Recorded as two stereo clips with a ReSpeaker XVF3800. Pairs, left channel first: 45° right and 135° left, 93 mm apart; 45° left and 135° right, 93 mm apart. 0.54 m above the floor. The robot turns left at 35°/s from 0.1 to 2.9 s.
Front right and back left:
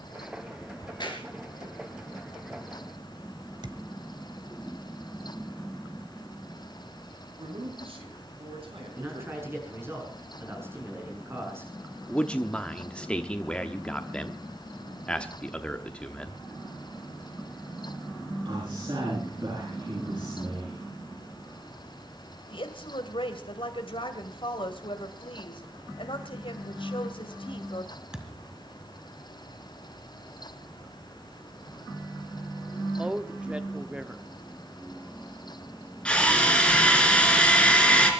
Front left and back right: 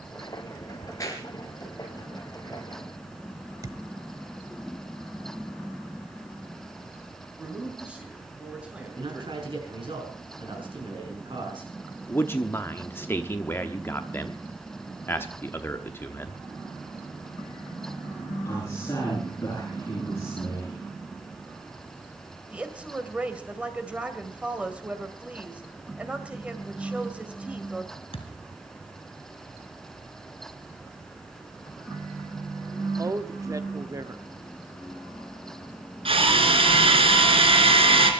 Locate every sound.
0.8 s a crack: straight ahead, 3.5 m; by 1.2 s 15° right, 3.5 m
3.6 s a thud: 175° left, 1.2 m
7.4 s a man speaking: 150° left, 6 m
9.0 s a man speaking: 160° right, 6 m
12.1 s a man speaking: 20° left, 0.9 m
18.4 s a man speaking: 105° left, 6 m
22.5 s a woman speaking: 60° right, 2.5 m
28.1 s a thud: 55° left, 3 m
33.0 s a man speaking: 155° right, 1.0 m
36.0 s a drill: 125° right, 3 m